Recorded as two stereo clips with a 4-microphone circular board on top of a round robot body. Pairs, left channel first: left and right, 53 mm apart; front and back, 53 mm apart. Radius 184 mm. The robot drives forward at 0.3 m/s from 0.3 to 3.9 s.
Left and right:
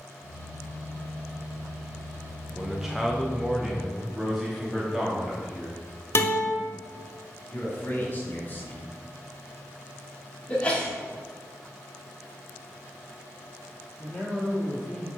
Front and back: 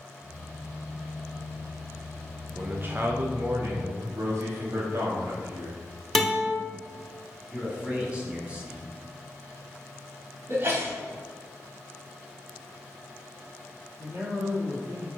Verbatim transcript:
When the child of morning, rosy-fingered dawn appeared. You're afraid, Circe. No.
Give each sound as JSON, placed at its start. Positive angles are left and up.
{"t": 2.5, "sound": "a man speaking", "azimuth_deg": -170, "distance_m": 0.7}
{"t": 6.2, "sound": "a guitar", "azimuth_deg": 90, "distance_m": 1.0}
{"t": 7.5, "sound": "a man speaking", "azimuth_deg": 120, "distance_m": 1.6}
{"t": 10.5, "sound": "a sneeze", "azimuth_deg": 155, "distance_m": 1.9}
{"t": 14.0, "sound": "a man speaking", "azimuth_deg": -175, "distance_m": 1.9}